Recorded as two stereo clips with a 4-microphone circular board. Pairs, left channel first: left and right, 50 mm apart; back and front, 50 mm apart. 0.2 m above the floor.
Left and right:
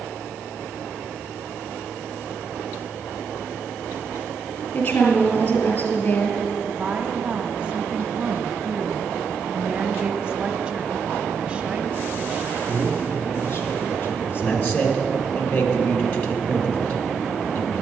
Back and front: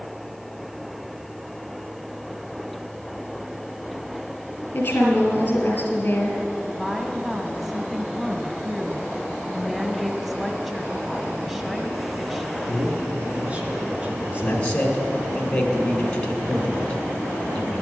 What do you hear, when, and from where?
4.7 s a woman speaking: 130° left, 4 m
6.7 s a woman speaking: 75° right, 1.2 m
12.7 s a man speaking: 60° left, 3 m
14.4 s a man speaking: 115° left, 2.5 m